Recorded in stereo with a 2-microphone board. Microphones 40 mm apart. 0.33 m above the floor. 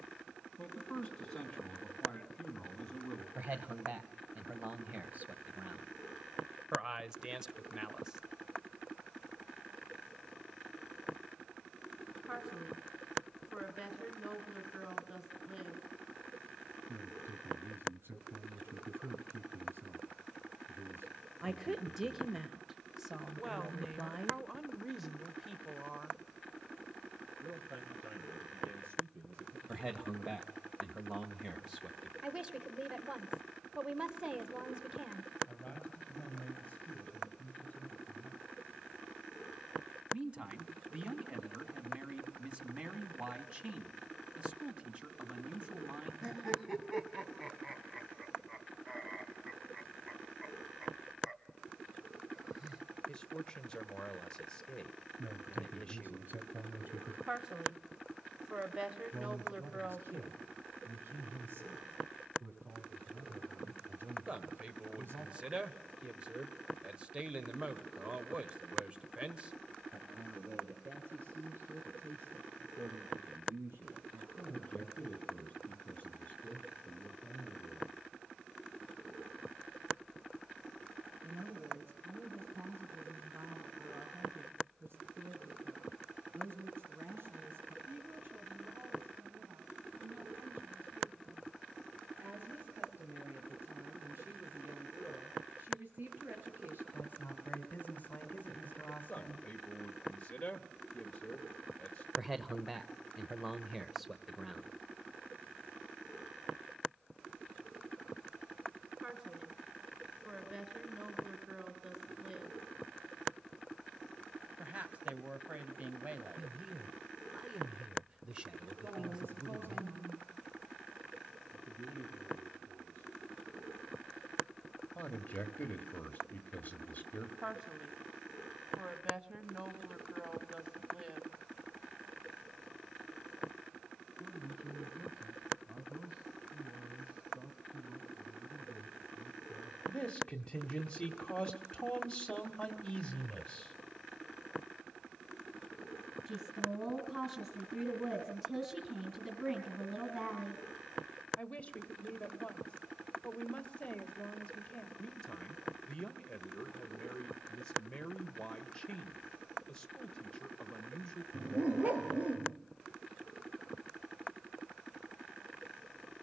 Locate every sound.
0.6 s a man speaking: 20° left (ahead or behind), 3.5 m
3.4 s a man speaking: 40° right (ahead or behind), 1.9 m
6.7 s a man speaking: 15° right (ahead or behind), 1.0 m
12.3 s a woman speaking: 15° right (ahead or behind), 4 m
16.9 s a man speaking: 70° right (ahead or behind), 2.5 m
21.4 s a woman speaking: 10° right (ahead or behind), 1.1 m
23.4 s a woman speaking: 5° right (ahead or behind), 0.9 m
27.4 s a man speaking: 60° right (ahead or behind), 5 m
29.7 s a man speaking: 15° right (ahead or behind), 1.7 m
32.2 s a woman speaking: 20° right (ahead or behind), 1.3 m
35.5 s a man speaking: 30° left (ahead or behind), 8.5 m
40.1 s a man speaking: 30° right (ahead or behind), 2.5 m
46.2 s laughter: 10° right (ahead or behind), 3 m
53.1 s a man speaking: 20° left (ahead or behind), 0.9 m
55.2 s a man speaking: 50° right (ahead or behind), 1.9 m
57.3 s a woman speaking: 20° right (ahead or behind), 1.8 m
59.1 s a man speaking: 70° right (ahead or behind), 10 m
64.3 s a man speaking: 25° right (ahead or behind), 1.5 m
69.9 s a man speaking: 75° right (ahead or behind), 4.5 m
74.4 s a man speaking: 35° left (ahead or behind), 10 m
81.2 s a woman speaking: 70° right (ahead or behind), 4.5 m
87.9 s a woman speaking: 65° right (ahead or behind), 3 m
92.2 s a woman speaking: 50° right (ahead or behind), 5.5 m
96.9 s a woman speaking: 45° left (ahead or behind), 2 m
99.1 s a man speaking: 25° left (ahead or behind), 1.2 m
102.2 s a man speaking: 5° right (ahead or behind), 0.9 m
109.0 s a woman speaking: 20° right (ahead or behind), 3.5 m
114.6 s a woman speaking: 35° right (ahead or behind), 1.9 m
116.4 s a man speaking: 25° right (ahead or behind), 0.9 m
118.8 s a woman speaking: 70° right (ahead or behind), 9.5 m
121.5 s a man speaking: 65° right (ahead or behind), 8 m
125.0 s a man speaking: 40° left (ahead or behind), 1.6 m
127.4 s a woman speaking: 20° right (ahead or behind), 2 m
134.2 s a man speaking: 25° right (ahead or behind), 2.5 m
139.9 s a man speaking: 20° left (ahead or behind), 1.3 m
146.3 s a woman speaking: 5° right (ahead or behind), 3 m
151.4 s a woman speaking: 30° left (ahead or behind), 1.5 m
155.0 s a man speaking: 15° left (ahead or behind), 0.9 m
161.3 s a dog barking: 40° right (ahead or behind), 3 m